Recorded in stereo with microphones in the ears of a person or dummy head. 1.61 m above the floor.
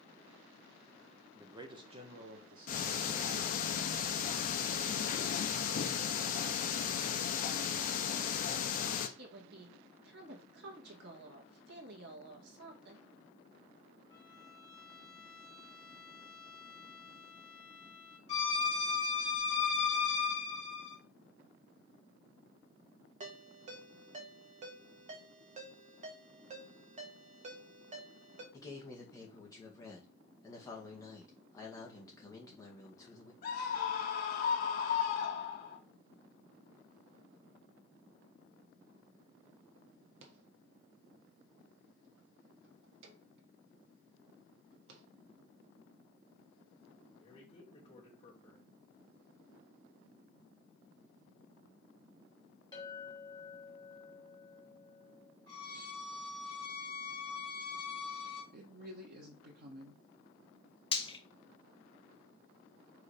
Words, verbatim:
The greatest general of the sea. It would be kind of conjugal or filial or something. He gave me the paper which you have read, and the following night I allowed him to come into my room through the window. Very good, retorted Parker. It really isn't becoming.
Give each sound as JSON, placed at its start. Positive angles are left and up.
{"t": 1.4, "sound": "a man speaking", "side_deg": -10, "distance_m": 0.9}
{"t": 2.7, "sound": "ticking", "side_deg": 50, "distance_m": 0.8}
{"t": 9.2, "sound": "a woman speaking", "side_deg": -70, "distance_m": 1.8}
{"t": 14.1, "sound": "a violin", "side_deg": 20, "distance_m": 3.0}
{"t": 18.3, "sound": "a violin", "side_deg": 35, "distance_m": 2.5}
{"t": 23.2, "sound": "a ringtone", "side_deg": -40, "distance_m": 1.5}
{"t": 28.5, "sound": "a man speaking", "side_deg": 15, "distance_m": 1.8}
{"t": 33.4, "sound": "a scream", "side_deg": 50, "distance_m": 2.5}
{"t": 40.2, "sound": "a rattle", "side_deg": -75, "distance_m": 1.3}
{"t": 47.2, "sound": "a man speaking", "side_deg": 30, "distance_m": 2.5}
{"t": 52.7, "sound": "a clink", "side_deg": 20, "distance_m": 3.5}
{"t": 55.5, "sound": "a violin", "side_deg": 20, "distance_m": 3.0}
{"t": 58.5, "sound": "a woman speaking", "side_deg": -55, "distance_m": 1.0}
{"t": 60.9, "sound": "frying", "side_deg": 30, "distance_m": 0.8}